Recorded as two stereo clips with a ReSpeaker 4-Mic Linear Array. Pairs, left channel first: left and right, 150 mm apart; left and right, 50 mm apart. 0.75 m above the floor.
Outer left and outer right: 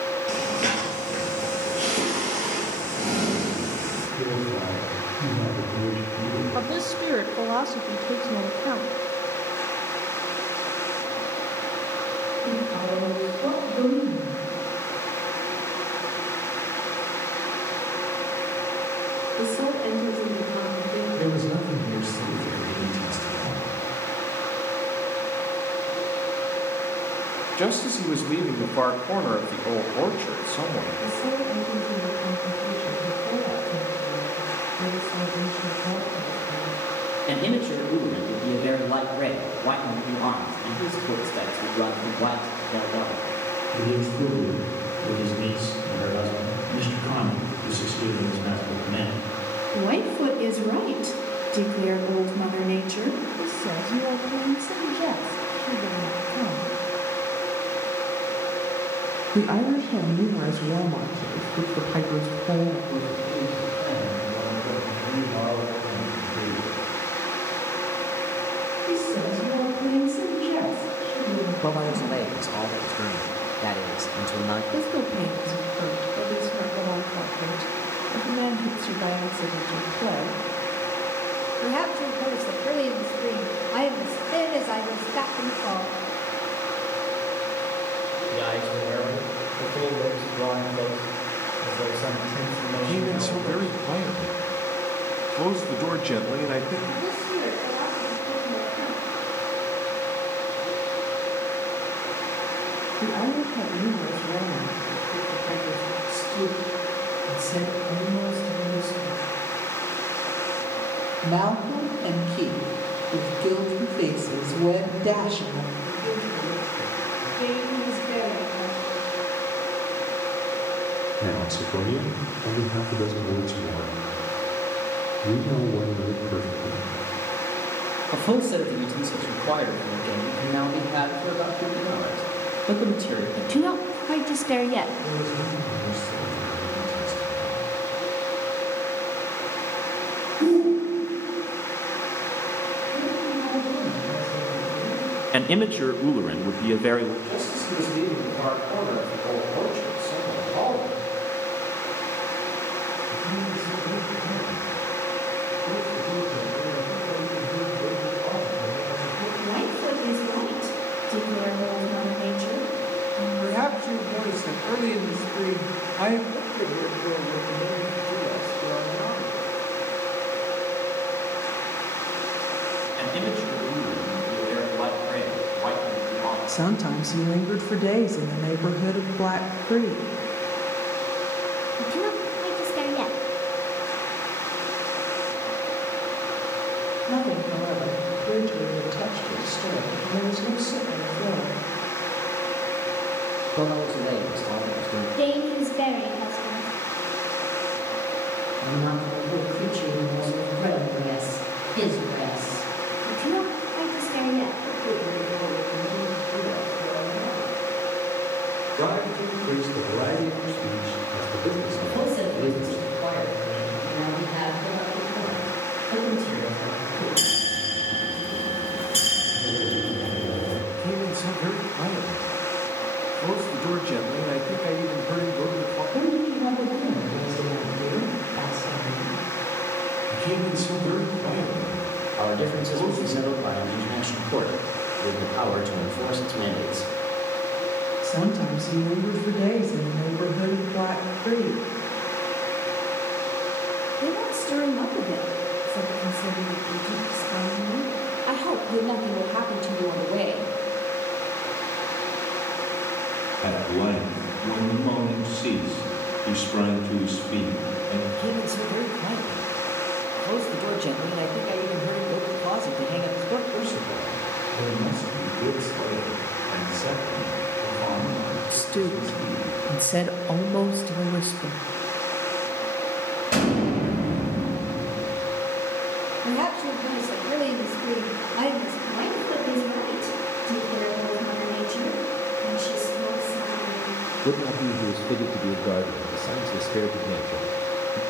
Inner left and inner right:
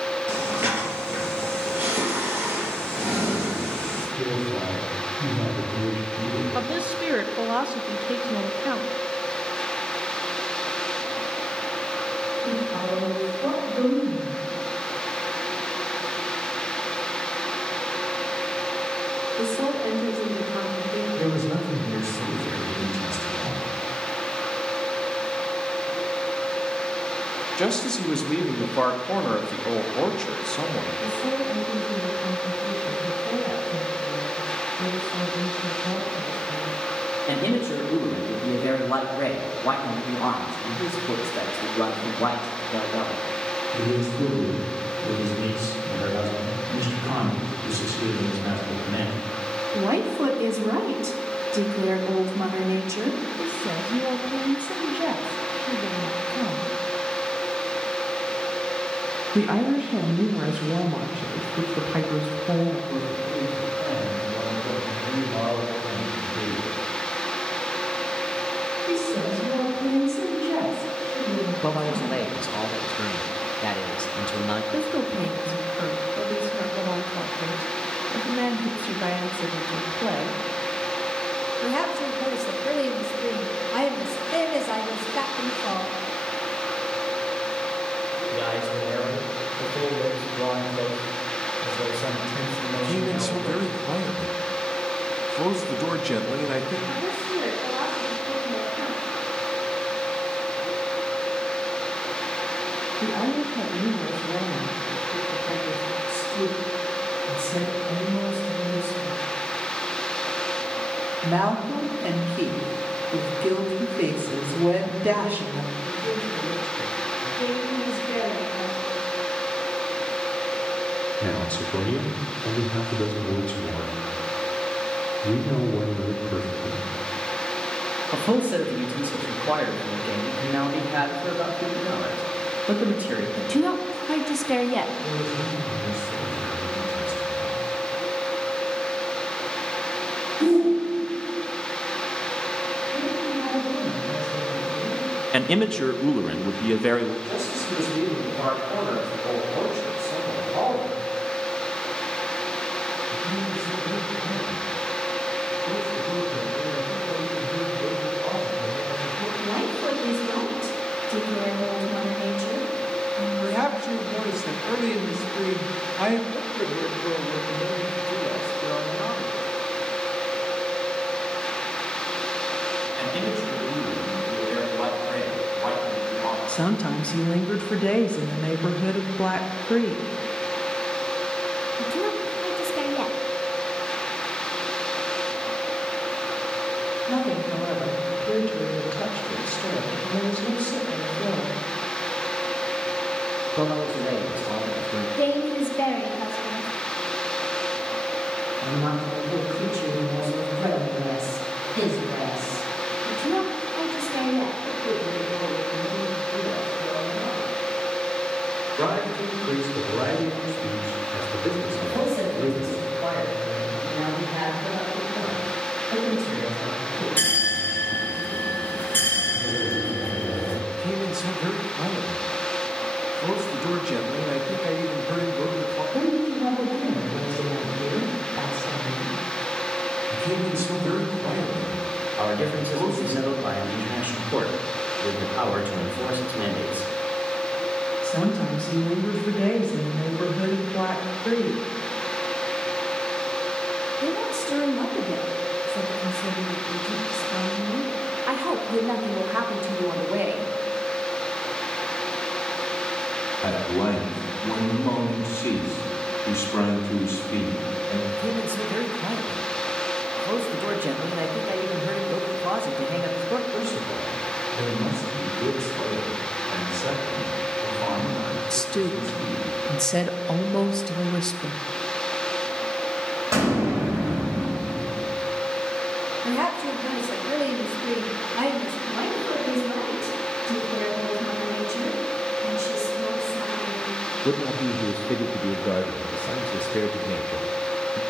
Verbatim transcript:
Of this spirit, philosophy takes no account. What do the soul enters into contemplation. There was nothing more soothing in the New Testament. Just as he was leaving the far corner of the old orchard, someone. The soul enters into contemplation before that contemplation. An immature Buddha would be a very light ray, white on the arms, and his footsteps would run from white to pale white. It is Buddha with his niece and her husband, Mister Conant, who succeeded in his master command. Whitefoot is right, declared Old Mother Nature. He said you are paying some depth to the come. The Irish have numerous war marches, which the pipers hold with Twelve hours a day was all that was dreamed. That is, until night. Pistol papers of proof, at least not the long conflict. If a man hits you by accident in play. Perhaps you've noticed that early in the spring, I am as thin as I was back in the fall. The eyes were narrow, the full lips drawing close, as though some tense emotion. Came in so very quietly. Closed the door gently, and I think. The Irish had numerous war marches, which the pipers stood and said almost innocent. Malcolm and Keith, with guilty faces, went dashing up into the district. Now, Sophronia, only half a dozen words more. We know one another perfectly. A full set of the utensils required for the game can now be had for about fifty dollars. But the material. The two not quite to spare yet. An immature Ulleran would be a very. Just as he was leaving the far corner of the old orchard, someone called him. Whitefoot is right, declared Old Mother Nature. Perhaps you've noticed that early in the spring, I have looked at her girl with the name of us for our knowledge. An immature Ulleran would be a very light gray, white on the arms. Sometimes he lingered for days in the neighborhood of Black Creek. I do not quite despair yet. Nothing, however, appeared to really touch the story, and there was no second floor. Twelve hours a day was all that was doing. Dave is buried, husband. I'm not the little creature who has a red dress, his dress. I do not quite despair yet. Drive to increase the variety of machines as the business of full set of business is required. Now we have the equipment, the materials are complete. Came in so very quietly. Closed the door gently, and I think I even heard him go to the closet. What did you have a dinner? What was the matter, dear? Asked somebody. He came in so very quietly. Our differences will be settled by an international court with the power to enforce its mandates. Sometimes he lingered for days in the neighborhood of Black Creek. They won't stir him up a bit, said the conservative agent, respondingly. I hope that nothing will happen to you on the way. At length, when the moan ceased, he sprang to his feet. And came in so very quietly. Closed the door gently, and I think I even heard him go to the closet to hang up his book. First of all, there must be good slavery, and second, the farmer stood and said almost in a whisper. Perhaps you've noticed that early in the spring, I was Whitefoot is right, declared Old Mother Nature, and she spoke silently. Would not he who is fitted to be a guardian, besides his fair to nature,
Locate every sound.
0.3 s breathing: 55° right (ahead or behind), 3.5 m
4.2 s a man speaking: 80° right, 5 m
6.5 s a woman speaking: 25° right (ahead or behind), 0.6 m
12.4 s a woman speaking: 45° right (ahead or behind), 3 m
19.4 s a woman speaking: 65° right (ahead or behind), 1.7 m
21.2 s a man speaking: 85° right, 3 m
27.6 s a man speaking: 10° left (ahead or behind), 0.9 m
31.0 s a woman speaking: 30° right (ahead or behind), 3 m
37.3 s a man speaking: 60° left (ahead or behind), 1.4 m
43.7 s a man speaking: 80° right, 5 m
49.7 s a woman speaking: 70° right (ahead or behind), 1.4 m
53.4 s a woman speaking: 30° right (ahead or behind), 0.9 m
59.4 s a woman speaking: 25° right (ahead or behind), 0.8 m
62.9 s a man speaking: 65° right (ahead or behind), 2.5 m
68.9 s a woman speaking: 70° right (ahead or behind), 3.5 m
71.6 s a man speaking: 20° left (ahead or behind), 0.6 m
74.7 s a woman speaking: 35° right (ahead or behind), 0.9 m
81.6 s a woman speaking: 5° left (ahead or behind), 1.3 m
88.3 s a man speaking: 10° right (ahead or behind), 2.5 m
92.7 s a man speaking: 5° right (ahead or behind), 0.7 m
96.9 s a woman speaking: 70° right (ahead or behind), 1.5 m
103.0 s a woman speaking: 15° left (ahead or behind), 0.9 m
106.1 s a woman speaking: 50° right (ahead or behind), 5 m
111.2 s a woman speaking: 35° right (ahead or behind), 1.4 m
115.8 s a man speaking: 60° right (ahead or behind), 5.5 m
117.4 s a woman speaking: 70° left (ahead or behind), 2.5 m
121.2 s a man speaking: 25° left (ahead or behind), 1.6 m
128.1 s a man speaking: 35° right (ahead or behind), 1.3 m
133.4 s a woman speaking: 5° left (ahead or behind), 0.8 m
135.0 s a man speaking: 40° right (ahead or behind), 3 m
140.4 s a shout: 50° right (ahead or behind), 1.6 m
142.9 s a woman speaking: 75° right (ahead or behind), 4 m
145.3 s a man speaking: 10° left (ahead or behind), 0.5 m
147.2 s a man speaking: 75° right (ahead or behind), 4 m
153.1 s a man speaking: 60° right (ahead or behind), 5 m
159.4 s a woman speaking: 55° right (ahead or behind), 3 m
163.4 s a woman speaking: 15° right (ahead or behind), 1.2 m
166.3 s a man speaking: 50° left (ahead or behind), 1.4 m
173.0 s a man speaking: centre (ahead or behind), 3 m
176.5 s a woman speaking: 20° left (ahead or behind), 0.7 m
181.8 s a woman speaking: 5° left (ahead or behind), 0.8 m
187.1 s a woman speaking: 25° left (ahead or behind), 1.9 m
193.6 s a man speaking: 35° right (ahead or behind), 0.9 m
195.2 s a woman speaking: 45° left (ahead or behind), 1.4 m
198.6 s a woman speaking: 70° right (ahead or behind), 5 m
203.1 s a woman speaking: 75° right (ahead or behind), 3 m
204.6 s a man speaking: 45° right (ahead or behind), 5 m
208.8 s a man speaking: 50° right (ahead or behind), 2 m
211.8 s a man speaking: 75° right (ahead or behind), 4 m
217.2 s a bell: 40° left (ahead or behind), 1.5 m
220.7 s a man speaking: 15° right (ahead or behind), 1.0 m
225.9 s a woman speaking: 50° right (ahead or behind), 2.5 m
230.1 s a man speaking: 55° right (ahead or behind), 3 m
232.2 s a man speaking: 35° right (ahead or behind), 1.6 m
238.0 s a woman speaking: 25° left (ahead or behind), 2.5 m
244.0 s a woman speaking: 10° left (ahead or behind), 1.1 m
248.3 s a woman speaking: 40° right (ahead or behind), 0.9 m
253.4 s a man speaking: 60° left (ahead or behind), 2 m
258.1 s a man speaking: 45° right (ahead or behind), 1.0 m
263.5 s a man speaking: 75° right (ahead or behind), 2.5 m
268.5 s a woman speaking: 10° left (ahead or behind), 0.6 m
273.3 s an explosion: 80° right, 3 m
276.2 s a woman speaking: 40° right (ahead or behind), 1.7 m
278.9 s a woman speaking: 70° right (ahead or behind), 5 m
284.2 s a man speaking: 30° left (ahead or behind), 0.6 m